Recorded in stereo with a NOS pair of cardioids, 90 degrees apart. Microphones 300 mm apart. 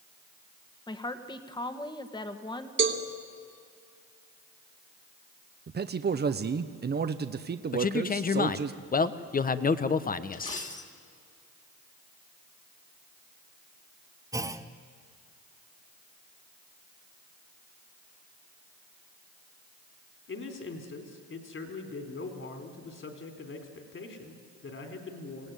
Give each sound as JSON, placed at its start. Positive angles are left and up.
{"t": 0.9, "sound": "a woman speaking", "azimuth_deg": 15, "distance_m": 1.9}
{"t": 2.8, "sound": "a cowbell", "azimuth_deg": -40, "distance_m": 2.5}
{"t": 5.7, "sound": "a man speaking", "azimuth_deg": -35, "distance_m": 1.0}
{"t": 7.7, "sound": "a man speaking", "azimuth_deg": 25, "distance_m": 1.2}
{"t": 10.3, "sound": "a dropped coin", "azimuth_deg": 25, "distance_m": 2.5}
{"t": 14.3, "sound": "a clunk", "azimuth_deg": -10, "distance_m": 1.2}
{"t": 20.3, "sound": "a man speaking", "azimuth_deg": 40, "distance_m": 4.0}